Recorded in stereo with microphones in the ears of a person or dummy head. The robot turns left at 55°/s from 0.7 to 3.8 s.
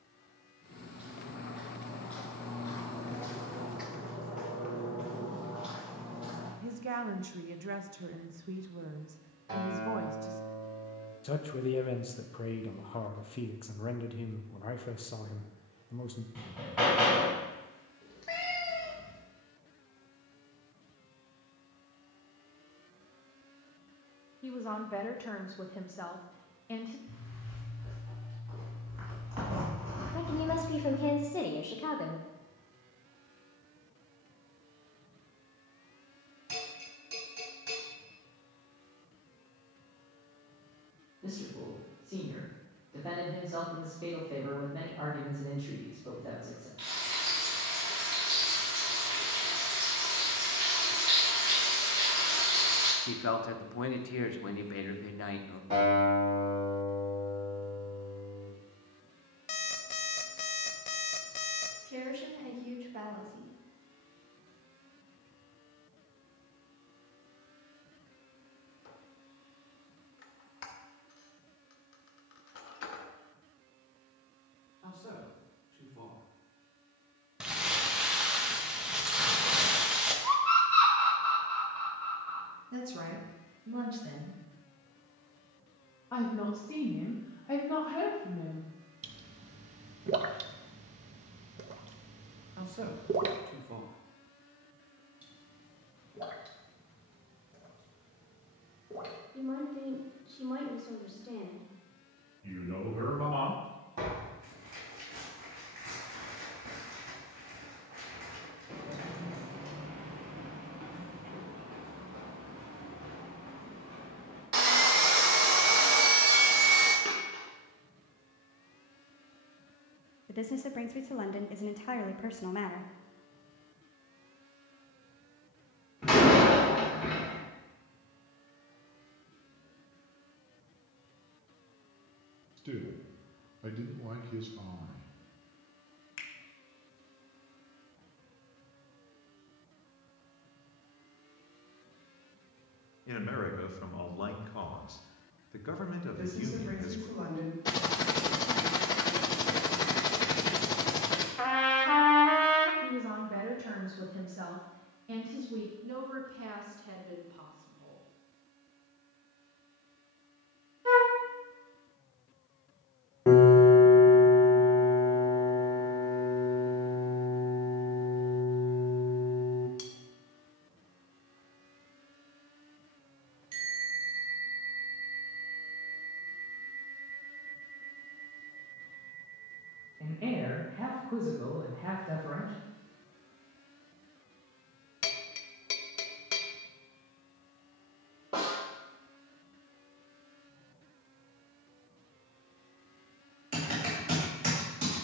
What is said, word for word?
His gallantry addressed her in sweet words, and his voice just... Such were the events that preyed on the heart of Felix and rendered him, when I first saw him, the most... He was on better terms with himself, and... Reckon you must be from Kansas City or Chicago. Mister Poole, Senior, defended himself in this fatal favor with many arguments and entreaties, but without success. She felt at the point of tears when he bade her good night. Cherishing a huge fallacy. How so? Too far. That's right. Lunch, then. I've not seen him. I've not heard from him. How so? Too far. You might think she might misunderstand. You know her, Mama? The business that brings me to London is an entirely personal matter. Still, I didn't like his eye. In America, from a like cause, the government of the Union has... To London. He was on better terms with himself and his weak. No repast had been possible. An air half quizzical and half deferential.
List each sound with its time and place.
0.7 s footsteps: centre (ahead or behind), 1.2 m; by 6.5 s 5° right (ahead or behind), 2.5 m
6.6 s a woman speaking: 50° right (ahead or behind), 0.7 m
9.5 s a guitar: 20° right (ahead or behind), 2.5 m
11.2 s a man speaking: 30° left (ahead or behind), 0.6 m
16.4 s hammering: 5° right (ahead or behind), 3 m
18.0 s a cat meowing: 25° left (ahead or behind), 1.7 m
24.4 s a woman speaking: 10° left (ahead or behind), 0.8 m
27.1 s a zipper: 35° right (ahead or behind), 3.5 m
30.1 s a woman speaking: 15° left (ahead or behind), 1.1 m
36.5 s a bell: 60° right (ahead or behind), 3 m
41.2 s a man speaking: 20° right (ahead or behind), 2.5 m
46.8 s frying: 20° right (ahead or behind), 3 m
53.0 s a man speaking: 65° left (ahead or behind), 0.8 m
55.7 s a guitar: 30° right (ahead or behind), 3 m
59.5 s an alarm clock: 30° left (ahead or behind), 0.5 m
61.9 s a woman speaking: 45° right (ahead or behind), 1.6 m
68.8 s a squeak: 60° left (ahead or behind), 0.9 m
74.8 s a man speaking: 20° right (ahead or behind), 4 m
77.4 s crumpling: 5° right (ahead or behind), 0.9 m
80.2 s a scream: 10° left (ahead or behind), 3 m
82.7 s a woman speaking: 50° right (ahead or behind), 1.4 m
86.1 s a woman speaking: 15° left (ahead or behind), 1.2 m
89.0 s a pop: 35° right (ahead or behind), 0.5 m
92.6 s a man speaking: 40° right (ahead or behind), 1.0 m
95.2 s a pop: 5° right (ahead or behind), 1.7 m
99.3 s a woman speaking: 5° right (ahead or behind), 3 m
102.4 s a man speaking: 30° right (ahead or behind), 3.5 m
104.0 s tearing paper: 45° right (ahead or behind), 3 m
108.7 s footsteps: 5° right (ahead or behind), 1.2 m; by 114.4 s 45° right (ahead or behind), 4 m
114.5 s sawing: 50° right (ahead or behind), 1.1 m
117.0 s a dropped coin: 35° right (ahead or behind), 2 m
120.3 s a woman speaking: 30° left (ahead or behind), 0.6 m
126.0 s a door slam: centre (ahead or behind), 1.8 m
132.6 s a man speaking: 30° right (ahead or behind), 0.8 m
136.2 s a finger snap: 65° left (ahead or behind), 1.0 m
143.1 s a man speaking: 70° left (ahead or behind), 1.0 m
146.1 s a woman speaking: 40° right (ahead or behind), 4 m
147.7 s typing on a keyboard: 20° left (ahead or behind), 0.5 m
151.4 s a trumpet: 5° left (ahead or behind), 0.9 m
152.8 s a woman speaking: 45° right (ahead or behind), 1.3 m
155.8 s a woman speaking: 80° right, 1.0 m
160.8 s a flute: 25° right (ahead or behind), 1.2 m
163.3 s a piano: 15° left (ahead or behind), 0.8 m
169.8 s cutlery clinking: 70° left (ahead or behind), 0.8 m
173.5 s a bell: 30° right (ahead or behind), 1.0 m
180.0 s a man speaking: 20° right (ahead or behind), 1.4 m
185.0 s a bell: 65° left (ahead or behind), 0.7 m
188.3 s a snare drum: 25° right (ahead or behind), 2.5 m
193.5 s typing on a keyboard: 40° right (ahead or behind), 2.5 m